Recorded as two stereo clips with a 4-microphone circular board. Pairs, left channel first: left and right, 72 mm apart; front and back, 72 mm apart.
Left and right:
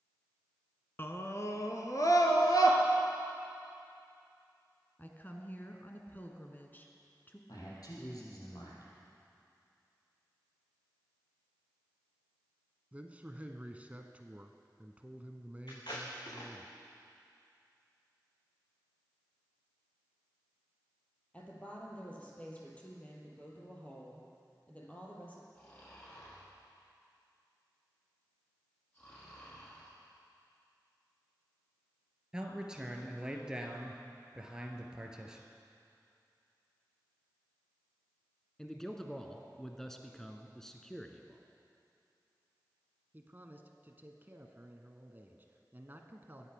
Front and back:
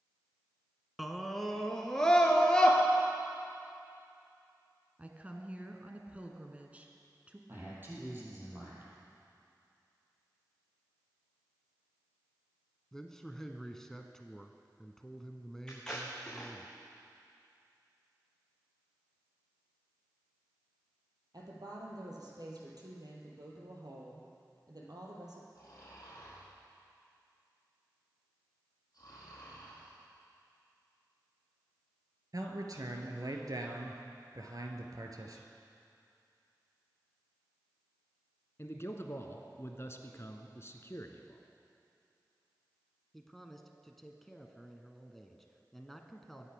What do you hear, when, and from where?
1.0 s a scream: 90° left, 1.2 m; by 2.8 s 75° left, 2 m
5.0 s a woman speaking: 125° left, 1.3 m
7.5 s a man speaking: 120° left, 5 m
12.9 s a man speaking: 75° right, 1.0 m
15.7 s tape being pulled: 80° left, 3.5 m
21.3 s a woman speaking: 160° left, 3.5 m
25.6 s snoring: 30° left, 5 m
32.3 s a man speaking: 165° right, 2 m
38.6 s a man speaking: 10° left, 1.3 m
43.1 s a man speaking: 85° right, 1.2 m